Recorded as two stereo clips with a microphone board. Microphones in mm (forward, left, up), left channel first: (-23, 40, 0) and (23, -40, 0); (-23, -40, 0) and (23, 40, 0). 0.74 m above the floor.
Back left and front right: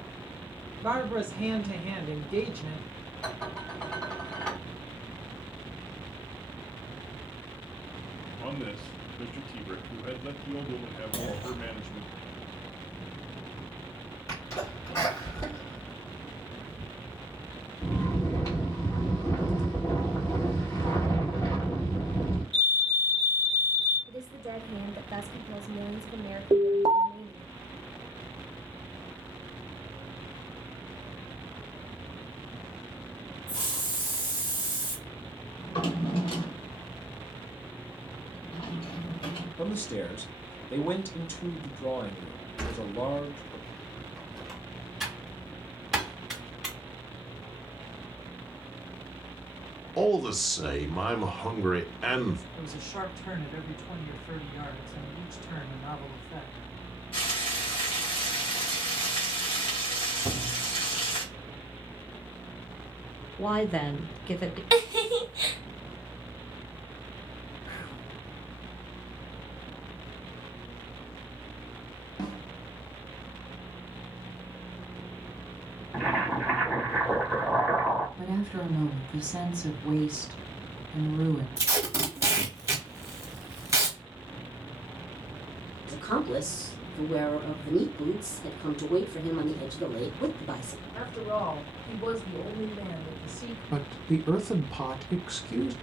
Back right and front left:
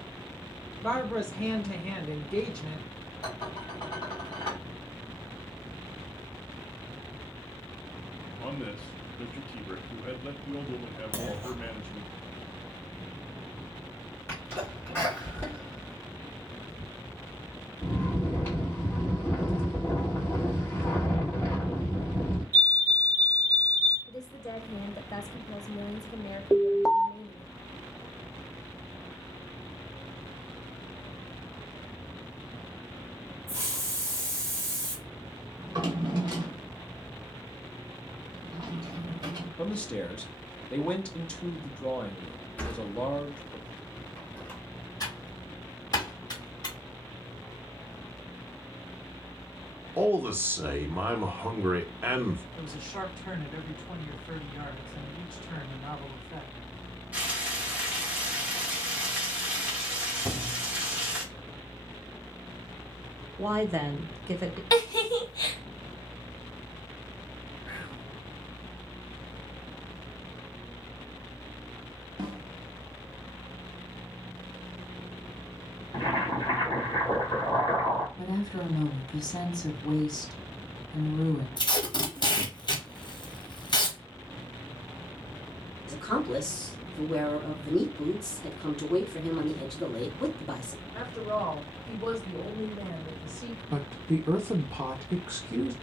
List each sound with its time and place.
0.8 s a woman speaking: 50° right, 0.6 m
3.2 s dishes clattering: 160° right, 1.6 m
8.4 s a man speaking: 175° right, 0.5 m
11.1 s a clunk: 125° left, 0.5 m
14.3 s a sneeze: 175° left, 1.8 m
17.8 s snoring: 170° left, 2 m
22.5 s a fire alarm: 165° right, 1.6 m
24.1 s a woman speaking: 90° right, 0.6 m
26.5 s an alarm: 40° right, 0.5 m
33.5 s a hiss: 110° left, 1.4 m
35.6 s a drawer: 100° left, 1.0 m
39.6 s a man speaking: 170° left, 0.7 m
42.6 s a sliding door: 155° right, 0.9 m
45.0 s typing on a keyboard: 145° right, 1.4 m
50.0 s a man speaking: 30° left, 0.6 m
52.5 s a man speaking: 165° left, 2.5 m
57.1 s frying: 135° left, 1.3 m
60.2 s a squeak: 10° right, 0.6 m
63.4 s a woman speaking: 60° left, 0.6 m
64.7 s a giggle: 95° right, 0.8 m
67.7 s whispering: 160° left, 2.5 m
72.2 s a snare drum: 85° left, 0.9 m
75.9 s boiling: 155° right, 1.6 m
78.2 s a woman speaking: 125° right, 1.3 m
81.6 s tape being pulled: 110° right, 0.8 m
85.9 s a woman speaking: 155° left, 1.6 m
90.9 s a woman speaking: 175° left, 1.8 m
93.7 s a woman speaking: 25° left, 0.5 m